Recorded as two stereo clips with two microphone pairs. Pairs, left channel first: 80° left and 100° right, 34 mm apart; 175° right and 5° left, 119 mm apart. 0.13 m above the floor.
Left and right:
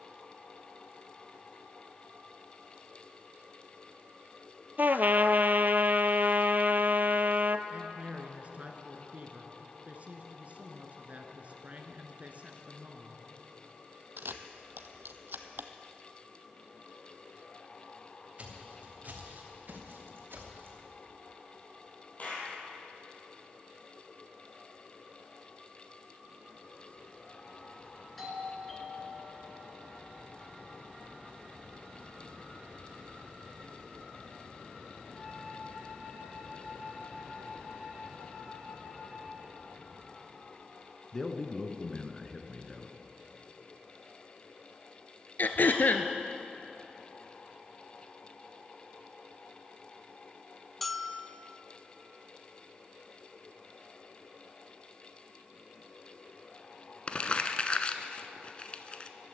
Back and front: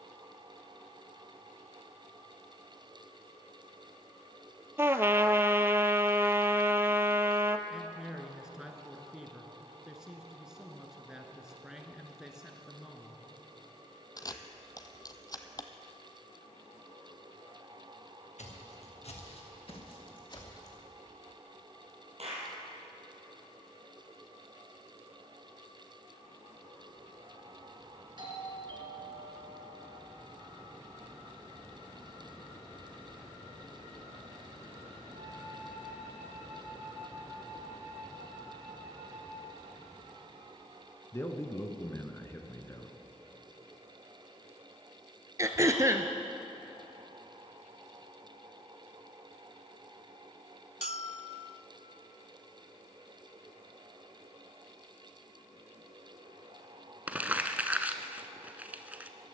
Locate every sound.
4.8 s a trumpet: 65° right, 0.5 m
7.7 s a man speaking: 80° right, 1.6 m
14.2 s a camera shutter: 115° right, 0.8 m
18.4 s footsteps: 150° right, 3.5 m; by 20.8 s 115° right, 4 m
22.2 s a clap: 35° left, 3 m
28.2 s a doorbell: straight ahead, 2 m
35.1 s a flute: 5° left, 4 m
41.1 s a man speaking: 145° left, 1.1 m
45.4 s throat clearing: 65° left, 0.9 m
50.8 s a bell: 170° left, 0.5 m
57.1 s crumpling: 75° left, 0.8 m